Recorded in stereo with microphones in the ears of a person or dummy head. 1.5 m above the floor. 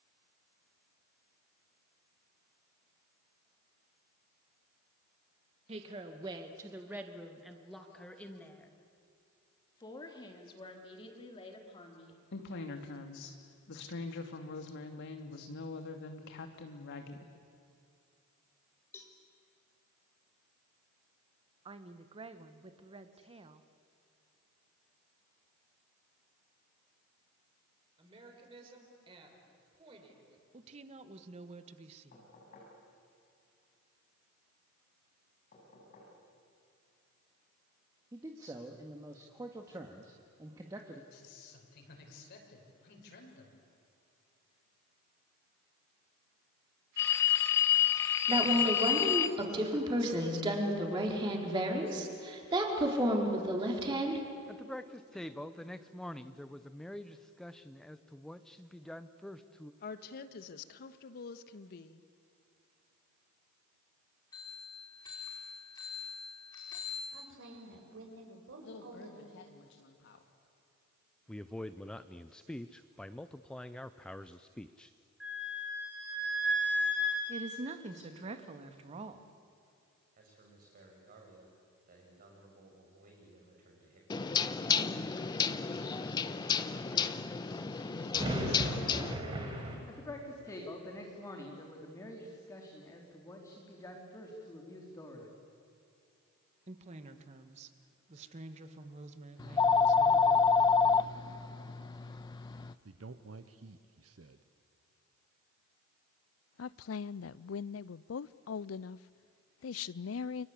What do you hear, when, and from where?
5.7 s a woman speaking: 40° right (ahead or behind), 1.7 m; by 12.2 s 30° left (ahead or behind), 4.5 m
12.3 s a woman speaking: 65° left (ahead or behind), 2.5 m
18.9 s a cowbell: 10° left (ahead or behind), 3.5 m
21.6 s a woman speaking: 30° right (ahead or behind), 1.5 m
28.0 s a woman speaking: 35° right (ahead or behind), 5.5 m
30.5 s a woman speaking: 40° right (ahead or behind), 1.6 m
32.1 s knocking: 45° left (ahead or behind), 8 m
38.1 s a man speaking: 25° right (ahead or behind), 1.8 m
41.1 s a man speaking: 60° left (ahead or behind), 5.5 m
47.0 s a phone ringing: 15° left (ahead or behind), 0.6 m
48.3 s a woman speaking: 30° right (ahead or behind), 5 m
54.5 s a man speaking: 5° left (ahead or behind), 1.0 m
59.8 s a woman speaking: 50° left (ahead or behind), 1.3 m
64.3 s a bell: 20° left (ahead or behind), 4.5 m
67.1 s a woman speaking: 80° right, 6 m
68.6 s a woman speaking: 65° left (ahead or behind), 3 m
71.3 s a man speaking: 5° left (ahead or behind), 0.6 m
75.2 s a flute: 5° right (ahead or behind), 6 m
77.3 s a woman speaking: 35° right (ahead or behind), 1.8 m
80.2 s a man speaking: 45° right (ahead or behind), 6.5 m
84.1 s knocking: 20° left (ahead or behind), 0.8 m
88.2 s a crack: 25° right (ahead or behind), 4.5 m
89.9 s a man speaking: 20° left (ahead or behind), 4 m
96.7 s a woman speaking: 40° right (ahead or behind), 2.0 m
99.4 s a phone ringing: 20° left (ahead or behind), 0.7 m
102.8 s a man speaking: 65° right (ahead or behind), 1.1 m
106.6 s a woman speaking: 70° left (ahead or behind), 0.5 m